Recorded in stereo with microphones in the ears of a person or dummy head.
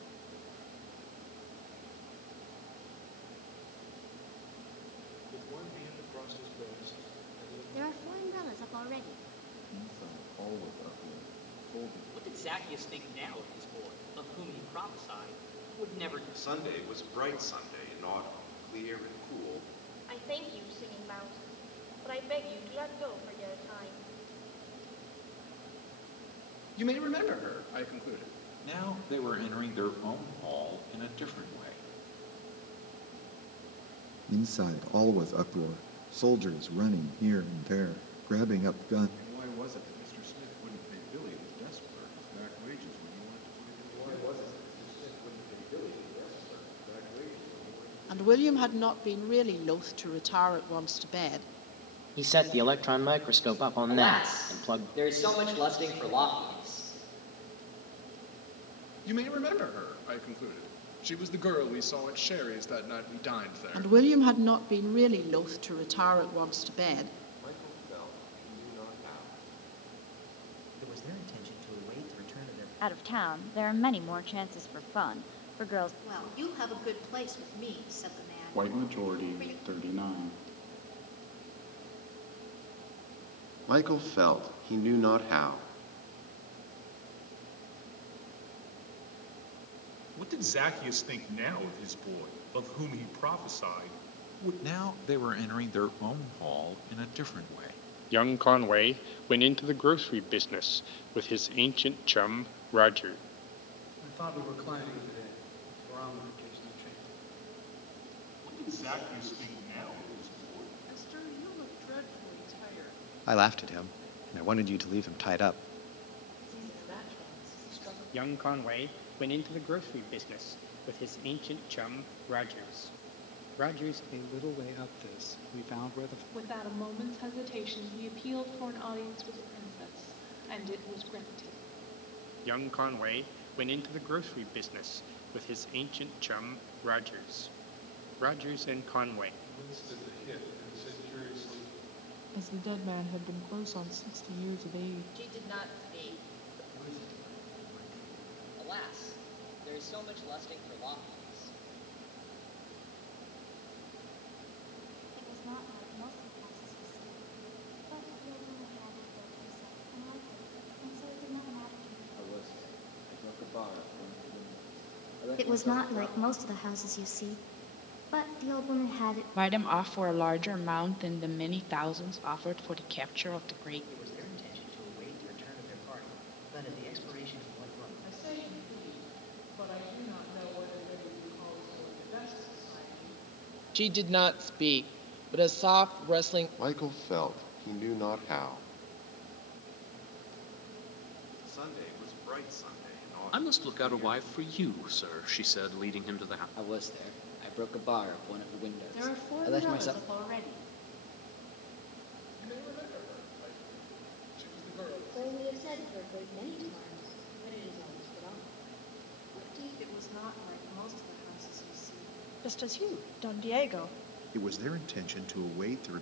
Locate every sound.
5.3 s a man speaking: 15° left (ahead or behind), 8 m
7.7 s a woman speaking: 55° right (ahead or behind), 1.4 m
9.7 s a man speaking: 35° left (ahead or behind), 2.5 m
12.1 s a man speaking: centre (ahead or behind), 5.5 m
16.3 s a man speaking: 70° left (ahead or behind), 5 m
20.1 s a woman speaking: centre (ahead or behind), 6 m
26.8 s a man speaking: 55° left (ahead or behind), 3 m
28.6 s a man speaking: 35° left (ahead or behind), 3.5 m
34.3 s a man speaking: 65° right (ahead or behind), 0.8 m
39.2 s a man speaking: 45° right (ahead or behind), 2.5 m
43.9 s a man speaking: 55° left (ahead or behind), 7 m
48.1 s a woman speaking: 70° left (ahead or behind), 1.1 m
52.2 s a man speaking: 20° right (ahead or behind), 1.4 m
53.9 s a man speaking: 25° left (ahead or behind), 6.5 m
59.1 s a man speaking: 60° left (ahead or behind), 2.5 m
63.7 s a woman speaking: 75° right (ahead or behind), 1.0 m
67.4 s a man speaking: 35° left (ahead or behind), 7.5 m
70.8 s a man speaking: 70° right (ahead or behind), 1.6 m
72.8 s a woman speaking: 30° left (ahead or behind), 0.7 m
76.0 s a woman speaking: 50° left (ahead or behind), 4 m
78.5 s a man speaking: 30° right (ahead or behind), 2 m
83.7 s a man speaking: 75° right (ahead or behind), 1.1 m
90.2 s a man speaking: 60° right (ahead or behind), 1.7 m
94.6 s a man speaking: 85° left, 0.9 m
98.1 s a man speaking: 30° left (ahead or behind), 0.6 m
104.0 s a man speaking: 20° left (ahead or behind), 8.5 m
108.4 s a man speaking: 15° right (ahead or behind), 9 m
110.9 s a woman speaking: 80° left, 3.5 m
113.3 s a man speaking: 75° left (ahead or behind), 0.5 m
116.5 s a woman speaking: centre (ahead or behind), 6.5 m
118.1 s a man speaking: 70° left (ahead or behind), 0.9 m
124.1 s a man speaking: 35° left (ahead or behind), 0.8 m
126.3 s a woman speaking: 5° left (ahead or behind), 4 m
132.4 s a man speaking: 75° right (ahead or behind), 0.8 m
139.4 s a man speaking: centre (ahead or behind), 7 m
142.3 s a woman speaking: 30° right (ahead or behind), 1.3 m
145.2 s a woman speaking: 5° left (ahead or behind), 6.5 m
146.7 s a man speaking: 50° left (ahead or behind), 9 m
148.6 s a man speaking: 20° left (ahead or behind), 5.5 m
155.2 s a woman speaking: 30° right (ahead or behind), 3.5 m
162.2 s a man speaking: 35° left (ahead or behind), 3.5 m
165.4 s a woman speaking: 55° left (ahead or behind), 3 m
169.3 s a woman speaking: 5° right (ahead or behind), 1.5 m
173.9 s a man speaking: 10° left (ahead or behind), 6 m
178.0 s a woman speaking: 75° left (ahead or behind), 7 m
183.8 s a woman speaking: 30° right (ahead or behind), 0.7 m
186.6 s a man speaking: 20° left (ahead or behind), 1.3 m
191.4 s a man speaking: 70° left (ahead or behind), 3.5 m
193.3 s a man speaking: 65° left (ahead or behind), 1.3 m
196.6 s a man speaking: 40° left (ahead or behind), 1.6 m
198.9 s a woman speaking: 65° left (ahead or behind), 4 m
202.4 s a man speaking: 20° left (ahead or behind), 8.5 m
205.1 s a woman speaking: 15° left (ahead or behind), 5 m
209.8 s a woman speaking: 50° left (ahead or behind), 5 m
212.4 s a woman speaking: 30° left (ahead or behind), 1.3 m
214.3 s a man speaking: 60° right (ahead or behind), 0.9 m